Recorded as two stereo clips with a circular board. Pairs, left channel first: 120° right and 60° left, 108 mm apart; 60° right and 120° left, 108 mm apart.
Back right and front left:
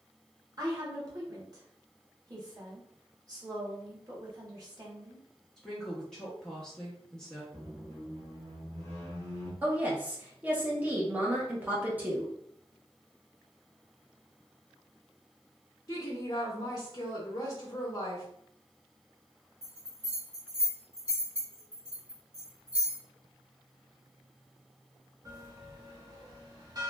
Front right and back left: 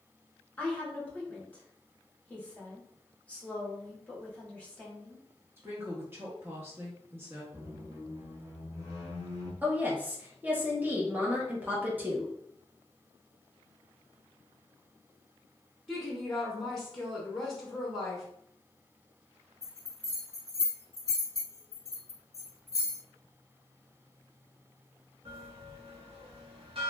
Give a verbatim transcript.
I have an appointment, he said, slowly but with understanding. Sprinkle with chopped parsley and sell. Oh yes, yes indeed, Mama and Papa too. You can eat out of my skillet the rest of her life.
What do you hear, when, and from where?
0.6 s a woman speaking: 15° left, 1.1 m
5.6 s a woman speaking: 160° left, 0.7 m
7.5 s a squeak: 60° left, 1.2 m
9.6 s a woman speaking: 90° left, 0.7 m
15.9 s a woman speaking: 145° right, 0.8 m
19.6 s a bell: 5° right, 1.4 m
25.2 s a bell: 105° left, 0.9 m